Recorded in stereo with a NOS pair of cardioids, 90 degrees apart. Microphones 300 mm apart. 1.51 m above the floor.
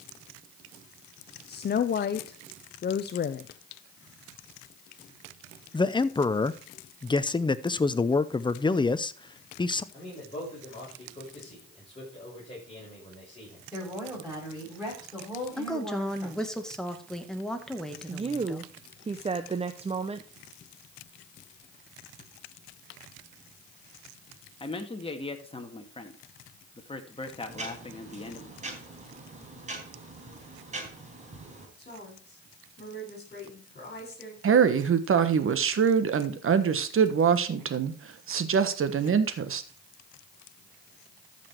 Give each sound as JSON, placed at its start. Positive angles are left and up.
{"t": 1.5, "sound": "a woman speaking", "azimuth_deg": 35, "distance_m": 0.7}
{"t": 5.7, "sound": "a man speaking", "azimuth_deg": 15, "distance_m": 0.6}
{"t": 9.9, "sound": "a man speaking", "azimuth_deg": 20, "distance_m": 6.5}
{"t": 13.7, "sound": "a woman speaking", "azimuth_deg": -5, "distance_m": 7.5}
{"t": 15.6, "sound": "a woman speaking", "azimuth_deg": 0, "distance_m": 2.0}
{"t": 18.1, "sound": "a woman speaking", "azimuth_deg": -20, "distance_m": 0.7}
{"t": 24.6, "sound": "a man speaking", "azimuth_deg": 20, "distance_m": 2.0}
{"t": 27.5, "sound": "ticking", "azimuth_deg": -25, "distance_m": 3.5}
{"t": 31.8, "sound": "a woman speaking", "azimuth_deg": 35, "distance_m": 5.5}
{"t": 34.4, "sound": "a woman speaking", "azimuth_deg": -50, "distance_m": 1.4}